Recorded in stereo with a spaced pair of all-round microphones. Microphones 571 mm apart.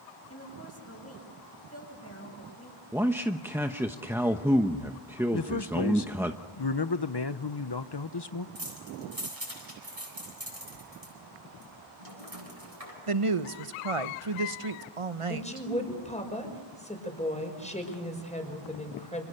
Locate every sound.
0.3 s a woman speaking: 25° left (ahead or behind), 7 m
2.9 s a man speaking: 5° right (ahead or behind), 1.0 m
5.3 s a man speaking: 45° left (ahead or behind), 1.0 m
8.6 s keys jangling: 85° right, 8 m
13.1 s a woman speaking: 65° right (ahead or behind), 1.0 m
15.3 s a woman speaking: 10° left (ahead or behind), 5.5 m